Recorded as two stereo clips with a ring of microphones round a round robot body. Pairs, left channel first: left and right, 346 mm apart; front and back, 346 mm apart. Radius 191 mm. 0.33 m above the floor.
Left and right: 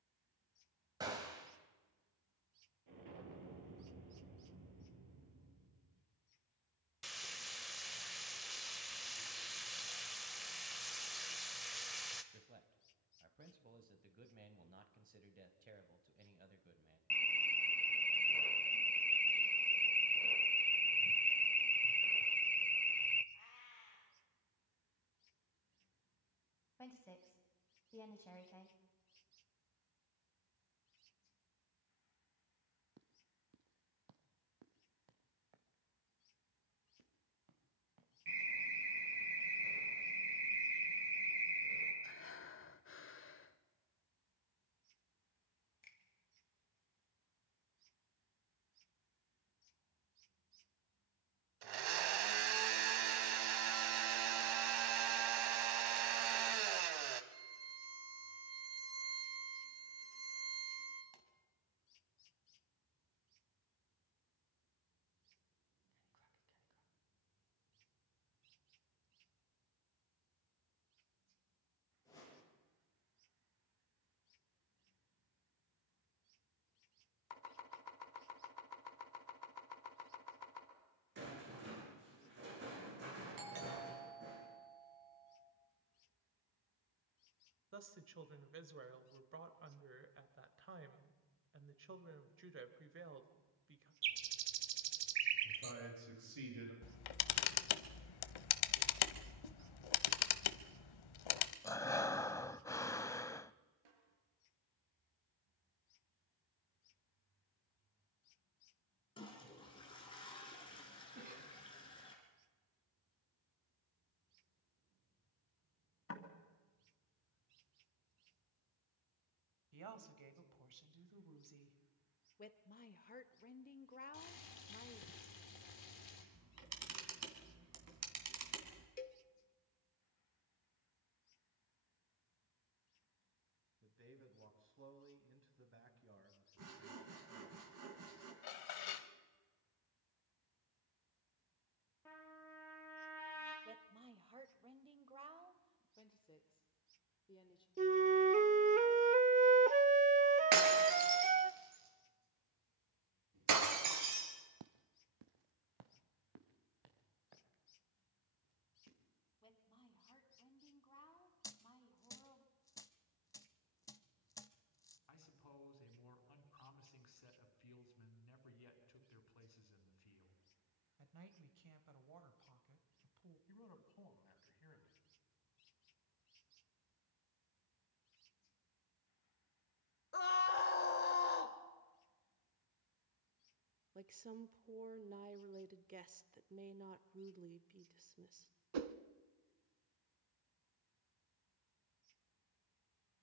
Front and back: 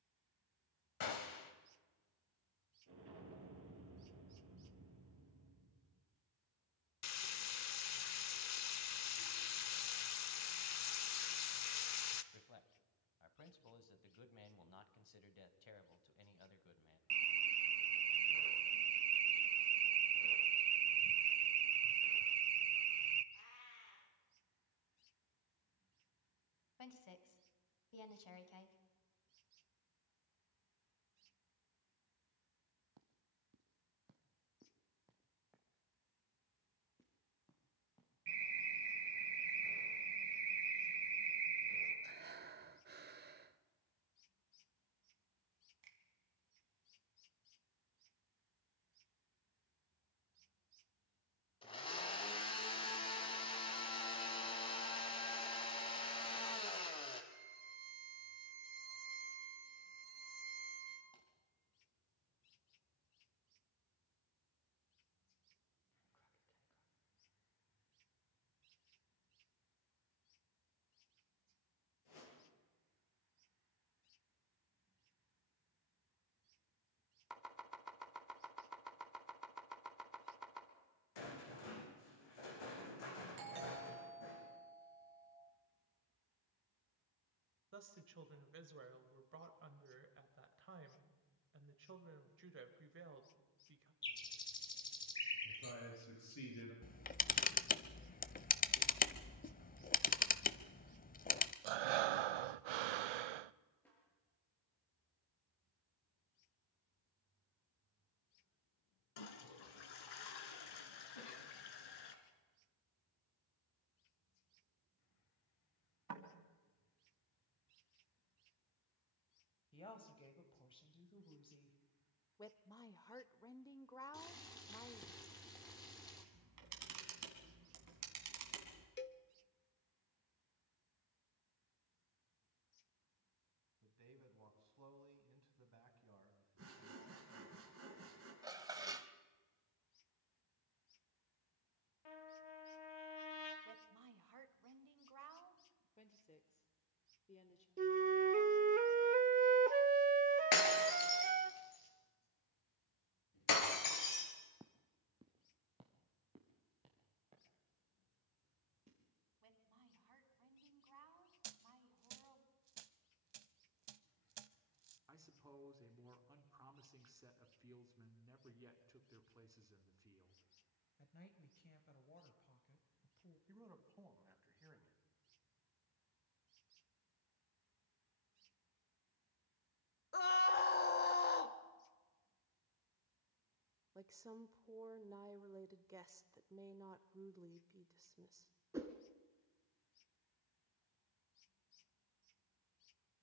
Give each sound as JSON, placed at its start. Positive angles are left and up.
{"t": 1.0, "sound": "a gunshot", "azimuth_deg": -10, "distance_m": 2.5}
{"t": 2.9, "sound": "an explosion", "azimuth_deg": -120, "distance_m": 5.0}
{"t": 7.0, "sound": "frying", "azimuth_deg": 0, "distance_m": 1.0}
{"t": 12.3, "sound": "a man speaking", "azimuth_deg": -25, "distance_m": 1.8}
{"t": 17.1, "sound": "an alarm", "azimuth_deg": 175, "distance_m": 0.8}
{"t": 23.3, "sound": "a cat meowing", "azimuth_deg": 45, "distance_m": 9.5}
{"t": 26.8, "sound": "a woman speaking", "azimuth_deg": 5, "distance_m": 1.9}
{"t": 33.0, "sound": "footsteps", "azimuth_deg": -150, "distance_m": 0.9}
{"t": 38.3, "sound": "an alarm", "azimuth_deg": -120, "distance_m": 6.5}
{"t": 42.0, "sound": "breathing", "azimuth_deg": 130, "distance_m": 1.1}
{"t": 45.8, "sound": "a finger snap", "azimuth_deg": 155, "distance_m": 2.5}
{"t": 51.6, "sound": "a blender", "azimuth_deg": -75, "distance_m": 1.5}
{"t": 57.3, "sound": "a violin", "azimuth_deg": -140, "distance_m": 2.5}
{"t": 61.1, "sound": "a pop", "azimuth_deg": -80, "distance_m": 3.0}
{"t": 65.9, "sound": "whispering", "azimuth_deg": -85, "distance_m": 3.5}
{"t": 72.0, "sound": "a whoosh", "azimuth_deg": 10, "distance_m": 10.0}
{"t": 77.3, "sound": "chopping", "azimuth_deg": 90, "distance_m": 3.5}
{"t": 81.2, "sound": "a rattle", "azimuth_deg": -25, "distance_m": 7.5}
{"t": 83.4, "sound": "a doorbell", "azimuth_deg": -120, "distance_m": 6.0}
{"t": 87.7, "sound": "a woman speaking", "azimuth_deg": -135, "distance_m": 2.0}
{"t": 94.0, "sound": "a bird", "azimuth_deg": -80, "distance_m": 1.5}
{"t": 95.4, "sound": "a man speaking", "azimuth_deg": -55, "distance_m": 8.0}
{"t": 96.8, "sound": "a camera shutter", "azimuth_deg": 65, "distance_m": 0.9}
{"t": 101.6, "sound": "breathing", "azimuth_deg": 170, "distance_m": 0.6}
{"t": 103.8, "sound": "a snare drum", "azimuth_deg": -85, "distance_m": 6.5}
{"t": 109.2, "sound": "a toilet flushing", "azimuth_deg": 10, "distance_m": 2.5}
{"t": 111.2, "sound": "a cough", "azimuth_deg": -20, "distance_m": 4.0}
{"t": 116.1, "sound": "knocking", "azimuth_deg": 140, "distance_m": 2.5}
{"t": 119.7, "sound": "a woman speaking", "azimuth_deg": -75, "distance_m": 2.5}
{"t": 122.4, "sound": "a woman speaking", "azimuth_deg": 65, "distance_m": 0.9}
{"t": 124.1, "sound": "boiling", "azimuth_deg": 80, "distance_m": 4.0}
{"t": 126.3, "sound": "a camera shutter", "azimuth_deg": -135, "distance_m": 3.0}
{"t": 129.0, "sound": "a cowbell", "azimuth_deg": 40, "distance_m": 1.0}
{"t": 133.8, "sound": "a man speaking", "azimuth_deg": -140, "distance_m": 3.0}
{"t": 136.6, "sound": "sawing", "azimuth_deg": -125, "distance_m": 4.0}
{"t": 138.4, "sound": "dishes clattering", "azimuth_deg": 100, "distance_m": 1.4}
{"t": 142.1, "sound": "a trumpet", "azimuth_deg": 5, "distance_m": 3.5}
{"t": 143.7, "sound": "a woman speaking", "azimuth_deg": -160, "distance_m": 1.6}
{"t": 146.0, "sound": "a woman speaking", "azimuth_deg": 35, "distance_m": 1.4}
{"t": 147.8, "sound": "a flute", "azimuth_deg": -140, "distance_m": 0.5}
{"t": 150.5, "sound": "breaking glass", "azimuth_deg": -45, "distance_m": 4.0}
{"t": 154.6, "sound": "footsteps", "azimuth_deg": -95, "distance_m": 0.6}
{"t": 159.4, "sound": "a woman speaking", "azimuth_deg": 165, "distance_m": 3.5}
{"t": 161.4, "sound": "a dropped coin", "azimuth_deg": 170, "distance_m": 0.8}
{"t": 165.1, "sound": "a man speaking", "azimuth_deg": 100, "distance_m": 3.0}
{"t": 171.0, "sound": "a man speaking", "azimuth_deg": -60, "distance_m": 1.5}
{"t": 173.5, "sound": "a man speaking", "azimuth_deg": 100, "distance_m": 3.0}
{"t": 180.1, "sound": "a scream", "azimuth_deg": 45, "distance_m": 1.0}
{"t": 183.9, "sound": "a woman speaking", "azimuth_deg": -115, "distance_m": 0.9}
{"t": 188.7, "sound": "a whoosh", "azimuth_deg": -95, "distance_m": 1.1}